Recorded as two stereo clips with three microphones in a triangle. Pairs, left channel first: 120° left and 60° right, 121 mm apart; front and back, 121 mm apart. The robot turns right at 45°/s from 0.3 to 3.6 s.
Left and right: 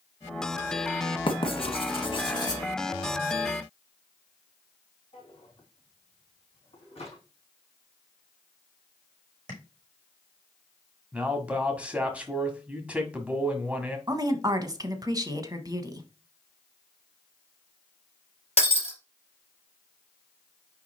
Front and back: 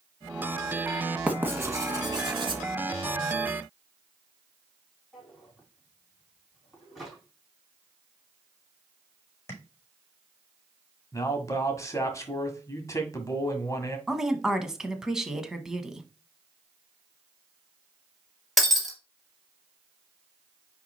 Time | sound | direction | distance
1.3 | writing | 105° left | 1.6 m
5.1 | a drawer | 90° left | 5 m
9.5 | tapping | 70° left | 5 m
11.1 | a man speaking | 5° left | 1.7 m
14.1 | a woman speaking | 95° right | 1.2 m
18.6 | breaking glass | 90° left | 3 m